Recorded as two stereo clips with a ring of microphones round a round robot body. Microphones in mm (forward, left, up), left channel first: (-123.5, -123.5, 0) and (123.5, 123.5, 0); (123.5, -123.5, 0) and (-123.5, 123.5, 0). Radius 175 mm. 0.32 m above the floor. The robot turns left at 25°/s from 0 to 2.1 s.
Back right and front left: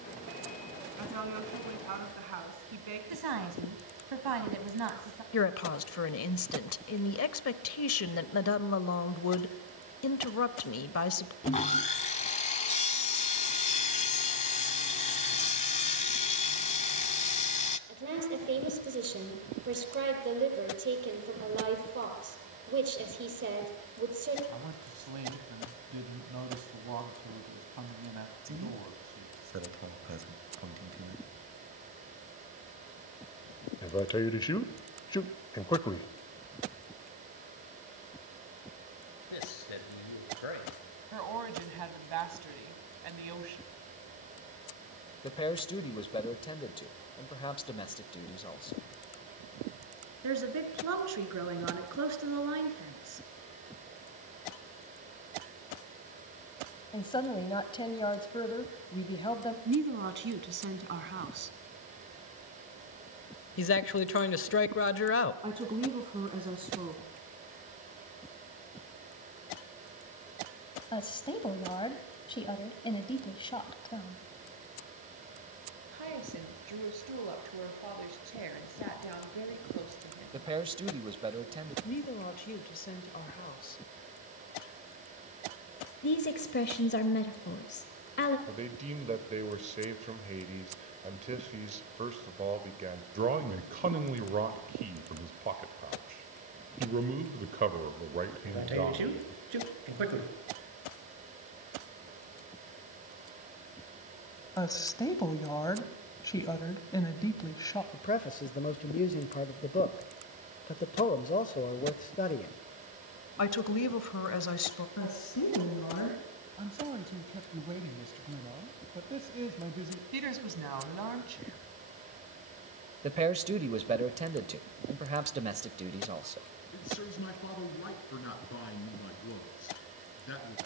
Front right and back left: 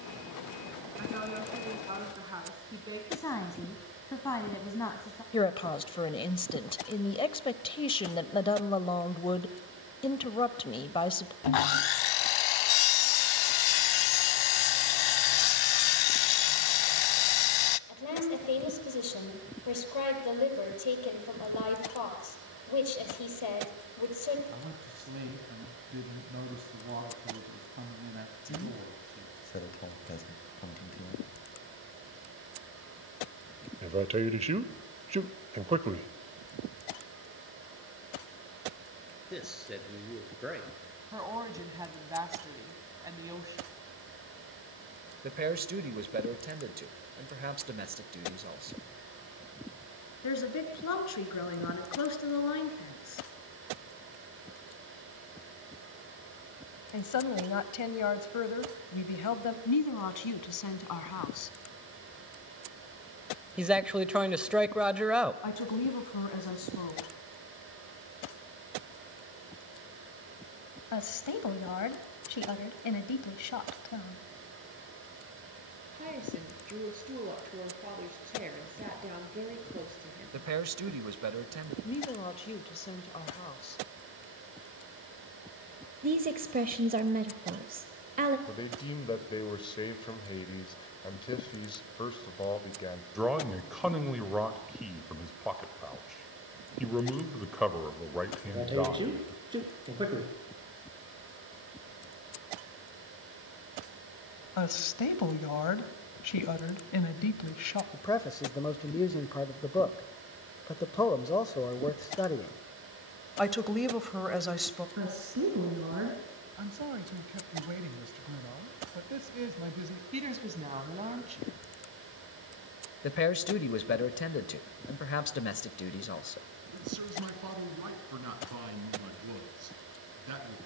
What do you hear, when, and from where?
1.0 s a woman speaking: 85° left, 3 m; by 3.0 s 55° left, 3 m
3.1 s a woman speaking: 35° left, 2.5 m
5.3 s a woman speaking: 115° right, 1.0 m
11.4 s sawing: 65° right, 0.7 m
17.9 s a woman speaking: 15° right, 9 m
24.5 s a man speaking: 80° left, 2 m
28.4 s a man speaking: 10° left, 2.0 m
33.8 s a man speaking: 170° left, 0.9 m
39.3 s a man speaking: 135° right, 4.5 m
41.1 s a woman speaking: 55° left, 2.5 m
45.2 s a man speaking: 165° left, 1.3 m
50.2 s a woman speaking: straight ahead, 4 m
56.9 s a woman speaking: 60° right, 2.0 m
59.6 s a woman speaking: 15° right, 2.5 m
63.6 s a man speaking: 140° right, 1.1 m
65.4 s a woman speaking: 30° right, 2.5 m
70.9 s a woman speaking: 60° right, 2.5 m
75.9 s a woman speaking: 65° left, 4.5 m
80.3 s a man speaking: 115° left, 1.1 m
81.8 s a woman speaking: 100° right, 1.3 m
86.0 s a woman speaking: 175° right, 1.3 m
88.5 s a man speaking: 10° left, 1.6 m
93.2 s a man speaking: 50° left, 1.6 m
98.4 s a man speaking: 60° left, 6 m
104.6 s a woman speaking: 55° right, 1.8 m
107.9 s a man speaking: 110° right, 1.0 m
113.4 s a woman speaking: 135° right, 1.8 m
115.0 s a woman speaking: 175° right, 5 m
116.6 s a man speaking: 115° left, 1.6 m
120.1 s a woman speaking: 65° left, 3 m
123.0 s a man speaking: 15° right, 1.1 m
126.7 s a man speaking: 170° left, 3.5 m